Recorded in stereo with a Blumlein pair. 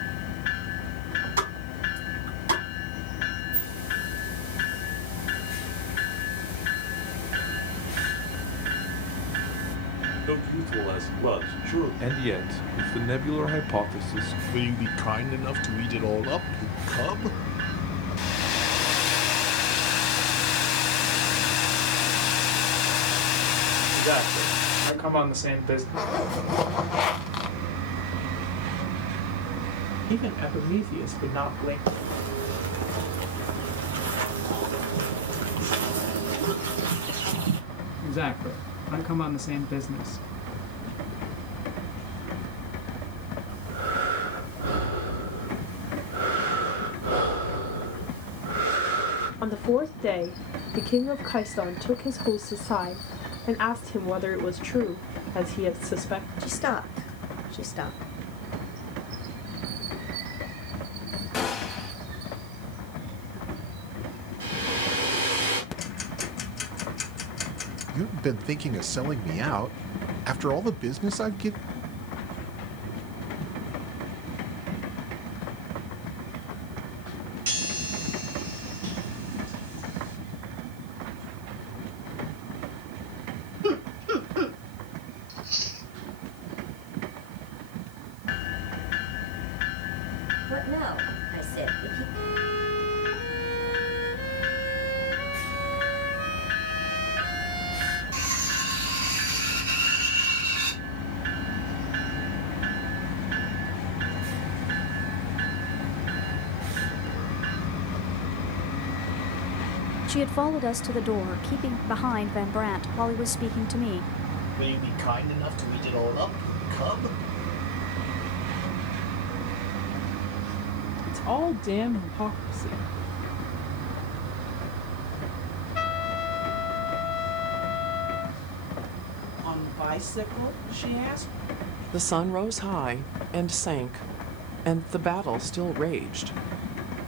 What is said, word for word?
So truthful as he was, sure. And yet, with the nebular hypothesis... Will you be kind enough to eat it all up, you cub? Exactly. I come on the same business. Even Epimetheus would not blink. Exactly. I come on the same business. On the fourth day, the king of Khaistan took his host aside and asked him whether it was true, as he had suspected. She stopped. She stopped. You've been thinking of selling me out after all the business I've given. What now? I said, if you... She had followed us to the door, keeping behind Van Brandt while he was speaking to me. Will you be kind enough to eat it all up, cub? It's all damn hypocrisy. On a bicycle, she asked? The sun rose high and sank, and the battle still raged.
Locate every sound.
1.4 s a pop: 65° right, 6.5 m
3.5 s a hiss: 65° right, 4 m
10.3 s a man speaking: 50° right, 3.5 m
12.0 s a man speaking: 5° right, 1.4 m
14.5 s a man speaking: 35° left, 0.7 m
18.2 s a hair dryer: 40° left, 1.1 m
23.9 s a woman speaking: 60° right, 4 m
25.9 s a zipper: 30° left, 1.5 m
30.1 s a woman speaking: 60° right, 3 m
31.9 s a bird: 60° right, 1.4 m
38.0 s a woman speaking: 25° left, 1.8 m
43.5 s breathing: 60° right, 5 m
49.4 s a woman speaking: 30° left, 1.0 m
56.4 s a woman speaking: 40° left, 0.9 m
61.3 s a gunshot: 20° left, 1.7 m
64.4 s a hair dryer: 65° right, 6 m
65.7 s ticking: 20° left, 1.7 m
67.9 s a man speaking: 25° right, 0.8 m
77.5 s a chime: 60° right, 5 m
83.6 s laughter: 50° right, 3 m
85.3 s chewing: 65° right, 4.5 m
90.5 s a woman speaking: 55° right, 4.5 m
92.1 s a violin: 50° right, 3 m
98.1 s cutlery clinking: 65° right, 4.5 m
110.1 s a woman speaking: 25° left, 0.6 m
114.6 s a man speaking: 60° right, 5.5 m
121.1 s a woman speaking: 20° left, 0.8 m
125.8 s a trumpet: 25° left, 1.3 m
129.4 s a woman speaking: 60° right, 2.5 m
131.9 s a woman speaking: 30° right, 0.8 m